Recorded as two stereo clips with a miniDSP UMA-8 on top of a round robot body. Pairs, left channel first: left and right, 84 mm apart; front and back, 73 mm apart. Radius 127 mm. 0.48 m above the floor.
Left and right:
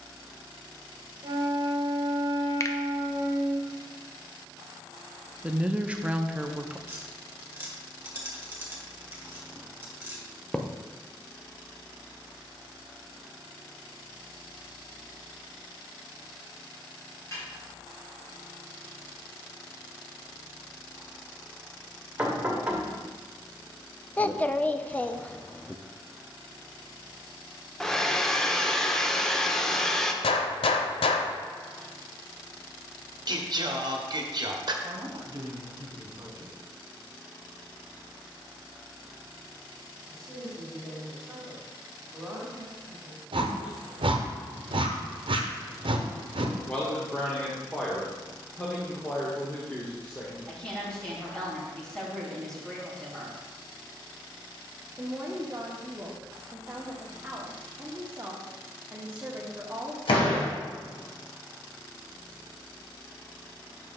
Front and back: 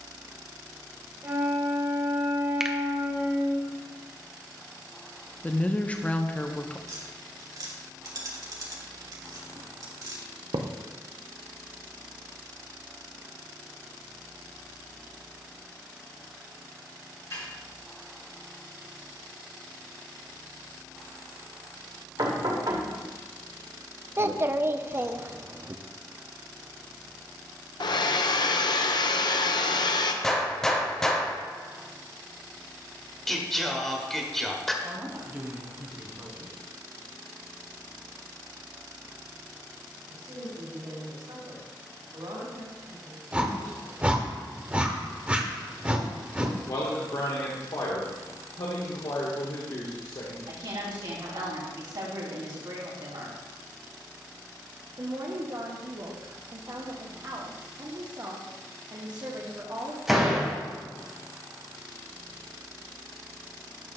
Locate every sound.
1.2 s a flute: 125° right, 1.3 m
2.6 s a finger snap: 105° left, 0.9 m
5.4 s a woman speaking: 40° right, 0.7 m
6.9 s tapping: 155° right, 2.5 m
10.5 s a thud: 175° left, 0.6 m
17.3 s a snare drum: 40° left, 3.5 m
22.2 s knocking: 165° right, 2.5 m
24.2 s a child speaking: 150° left, 0.6 m
27.8 s a hair dryer: 5° left, 0.7 m
30.2 s a gunshot: 85° left, 0.6 m
33.3 s singing: 85° right, 1.2 m
34.8 s a woman speaking: 125° right, 1.5 m
40.1 s a woman speaking: 175° right, 4 m
43.3 s a whoosh: 105° right, 0.9 m
46.7 s a man speaking: 10° left, 1.5 m
50.5 s a woman speaking: 170° left, 3 m
55.0 s a woman speaking: 160° right, 1.1 m
60.1 s a door slam: 95° left, 2.5 m